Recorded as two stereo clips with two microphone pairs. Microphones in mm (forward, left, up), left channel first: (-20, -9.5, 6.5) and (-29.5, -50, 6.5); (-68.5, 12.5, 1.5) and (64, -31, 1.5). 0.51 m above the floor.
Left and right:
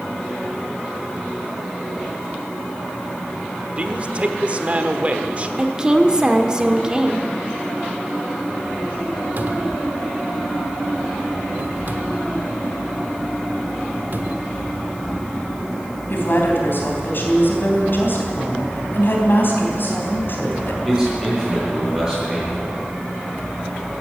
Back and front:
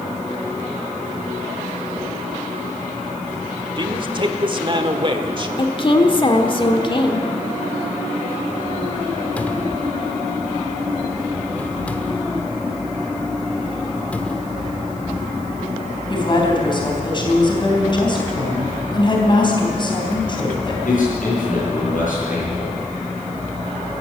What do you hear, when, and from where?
3.8 s a man speaking: 60° right, 1.3 m
5.6 s a woman speaking: 165° right, 1.4 m
9.4 s a cupboard door: 120° right, 1.1 m
16.1 s a woman speaking: 110° left, 3.5 m
20.9 s a man speaking: 175° right, 8.5 m